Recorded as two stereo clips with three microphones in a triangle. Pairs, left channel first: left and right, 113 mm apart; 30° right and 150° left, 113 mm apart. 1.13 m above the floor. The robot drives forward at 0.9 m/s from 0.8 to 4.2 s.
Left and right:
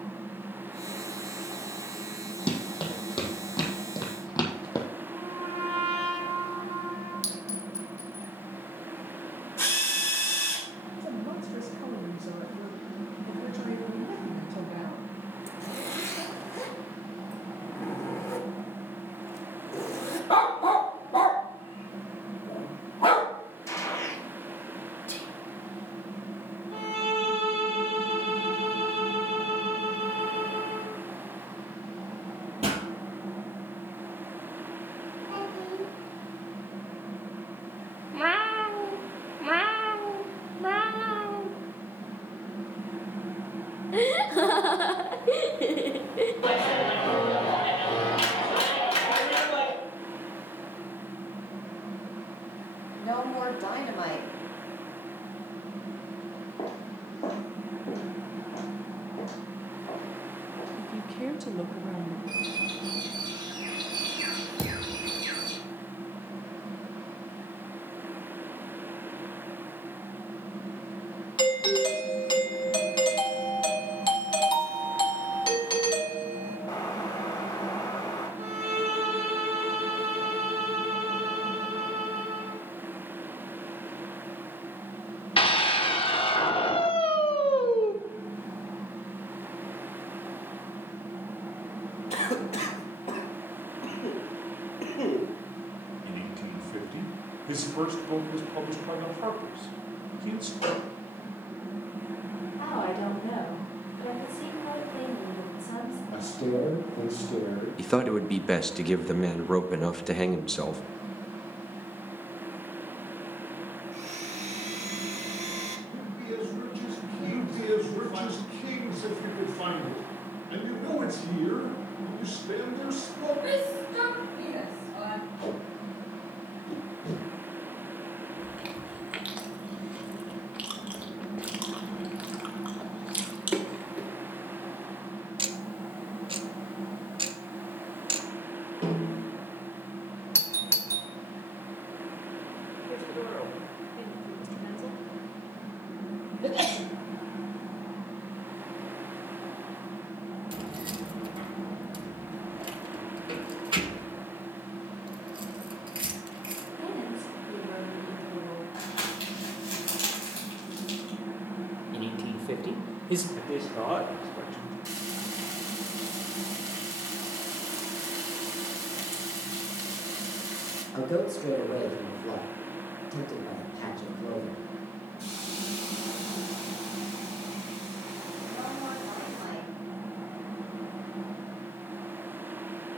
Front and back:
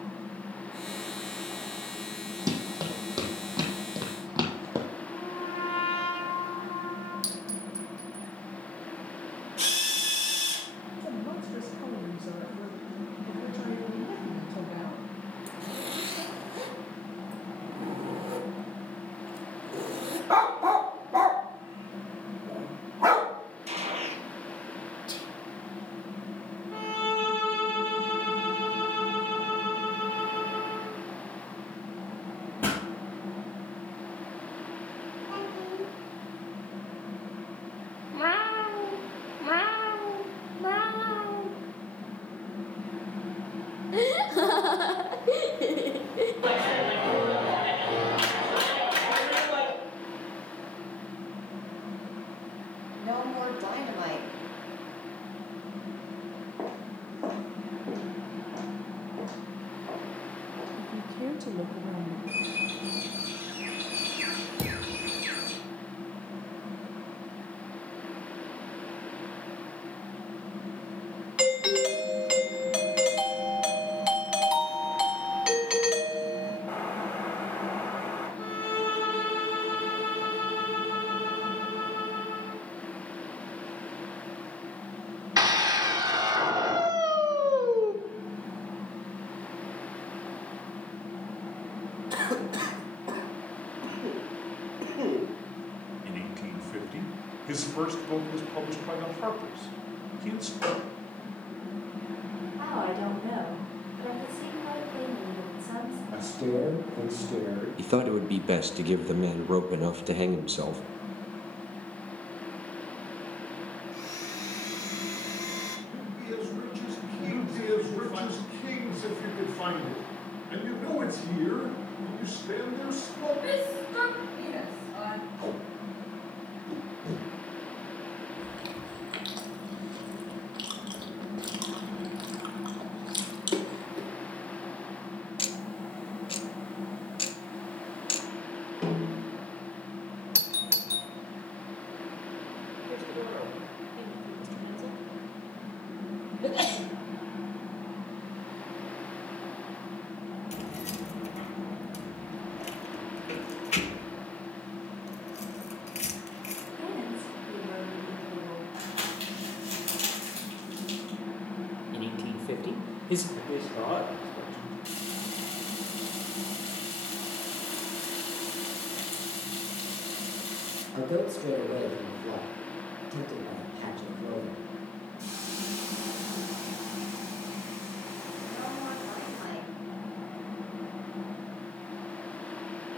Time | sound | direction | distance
2.5 | running footsteps | 100° left | 1.9 m
5.1 | a trumpet | 65° right | 4 m
7.2 | a clink | 85° left | 1.3 m
9.6 | a drill | 155° left | 2.0 m
11.0 | a man speaking | 75° right | 1.0 m
15.5 | a zipper | 150° left | 1.0 m
20.3 | a dog barking | 100° left | 0.8 m
23.7 | a gunshot | 150° left | 0.7 m
25.1 | whispering | 20° left | 1.4 m
26.7 | a violin | 105° right | 4.5 m
32.6 | a pop | 100° right | 4.5 m
35.3 | a child speaking | 95° right | 5 m
38.1 | a cat meowing | 15° right | 0.7 m
43.9 | laughter | 20° left | 0.9 m
46.4 | a clap | 110° left | 4 m
53.0 | a woman speaking | 130° left | 1.8 m
56.6 | footsteps | 75° left | 2.5 m
60.8 | a woman speaking | 175° right | 0.6 m
62.3 | a bird | 140° right | 0.9 m
64.6 | a thud | 150° left | 1.7 m
71.4 | a doorbell | 70° left | 1.2 m
76.7 | an explosion | 40° left | 2 m
78.4 | a violin | 100° right | 1.6 m
85.4 | a scream | 105° left | 0.9 m
92.1 | a cough | 100° left | 1.7 m
96.0 | a man speaking | 125° right | 1.8 m
100.6 | a gunshot | 80° left | 5.5 m
102.6 | a woman speaking | 105° left | 4.5 m
106.1 | a man speaking | 80° left | 4.5 m
107.8 | a man speaking | 175° left | 0.7 m
113.9 | a blender | 90° right | 1.1 m
115.9 | a man speaking | 120° right | 5.5 m
117.2 | a man speaking | 105° right | 4 m
123.4 | a shout | 105° right | 3 m
125.4 | tape being pulled | 90° left | 3 m
128.4 | chewing | 165° right | 1.0 m
135.4 | ticking | 60° right | 0.5 m
138.8 | a snare drum | 120° right | 3.5 m
140.3 | a doorbell | 120° left | 0.8 m
142.9 | a woman speaking | 155° left | 1.6 m
146.4 | a sneeze | 65° right | 1.4 m
150.5 | keys jangling | 45° right | 0.8 m
156.8 | a woman speaking | 140° right | 2.5 m
158.7 | crumpling | 125° left | 4.5 m
161.9 | a man speaking | 55° right | 1.5 m
163.3 | a man speaking | straight ahead | 1.1 m
164.8 | frying | 35° right | 1.9 m
170.9 | a man speaking | 145° left | 2.5 m
175.2 | a hiss | 90° left | 3.5 m
178.4 | a woman speaking | 95° right | 5.5 m